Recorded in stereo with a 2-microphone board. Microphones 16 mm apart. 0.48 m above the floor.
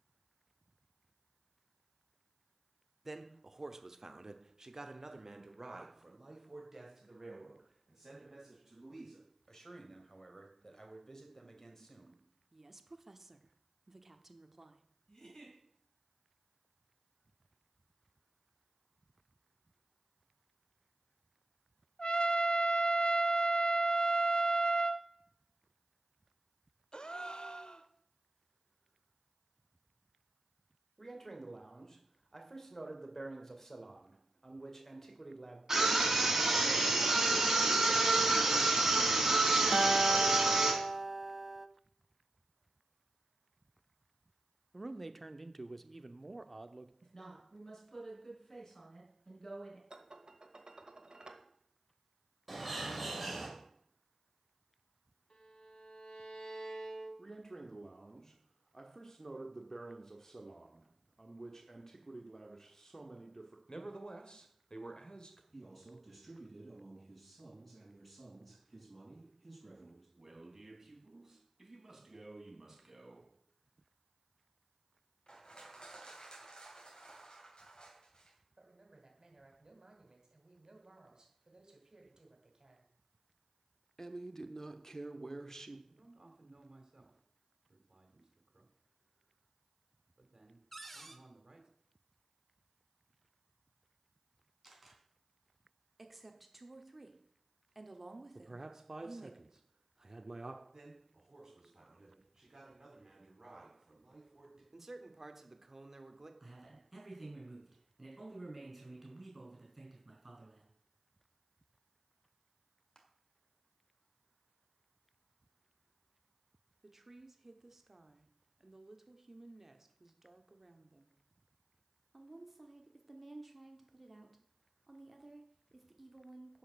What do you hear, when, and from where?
3.0 s a man speaking: 10° right (ahead or behind), 1.0 m; by 9.2 s 30° right (ahead or behind), 3.5 m
9.5 s a man speaking: 25° left (ahead or behind), 2.5 m
12.5 s a woman speaking: 20° right (ahead or behind), 0.8 m
15.1 s a giggle: 35° left (ahead or behind), 3.5 m
22.0 s a trumpet: 80° left, 0.7 m
26.9 s a gasp: 65° left (ahead or behind), 0.6 m
31.0 s a man speaking: 30° left (ahead or behind), 2 m
35.7 s a scream: 35° right (ahead or behind), 3.5 m
39.7 s a guitar: 10° right (ahead or behind), 0.7 m
44.7 s a man speaking: 5° left (ahead or behind), 0.7 m
47.0 s a woman speaking: 40° left (ahead or behind), 5 m
49.9 s dishes clattering: 55° right (ahead or behind), 1.3 m
52.5 s a bird: 5° left (ahead or behind), 5 m
55.3 s a violin: 65° left (ahead or behind), 2 m
57.2 s a man speaking: 25° left (ahead or behind), 1.3 m
63.7 s a man speaking: 60° left (ahead or behind), 1.4 m
65.5 s a man speaking: 25° left (ahead or behind), 5 m
70.2 s a man speaking: 30° right (ahead or behind), 3.5 m
75.3 s crushing: 65° left (ahead or behind), 2.5 m
78.6 s a man speaking: 50° right (ahead or behind), 3 m
84.0 s a woman speaking: 25° left (ahead or behind), 1.0 m
85.9 s a man speaking: 35° right (ahead or behind), 1.9 m
90.7 s a cupboard door: centre (ahead or behind), 0.9 m
94.6 s a camera shutter: 5° right (ahead or behind), 2.5 m
96.0 s a woman speaking: 5° right (ahead or behind), 1.2 m
98.3 s a man speaking: 25° right (ahead or behind), 0.8 m
100.7 s a man speaking: 50° right (ahead or behind), 3 m
104.7 s a man speaking: 25° right (ahead or behind), 1.2 m
106.4 s a man speaking: centre (ahead or behind), 5 m
113.0 s crushing: 55° left (ahead or behind), 1.8 m
116.8 s a woman speaking: 20° right (ahead or behind), 1.1 m
122.1 s a woman speaking: 5° right (ahead or behind), 1.1 m